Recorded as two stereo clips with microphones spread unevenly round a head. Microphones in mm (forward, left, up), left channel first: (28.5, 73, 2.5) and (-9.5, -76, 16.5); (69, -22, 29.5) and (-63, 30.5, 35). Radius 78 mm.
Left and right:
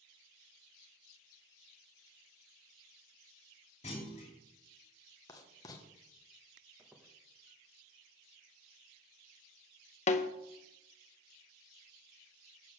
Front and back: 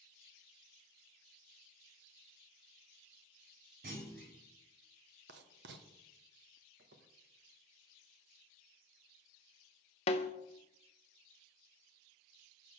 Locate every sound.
3.8 s a clunk: 130° left, 2.5 m
5.3 s writing: 145° left, 0.9 m
6.8 s a squeak: 175° left, 0.9 m
10.1 s a snare drum: 30° left, 0.7 m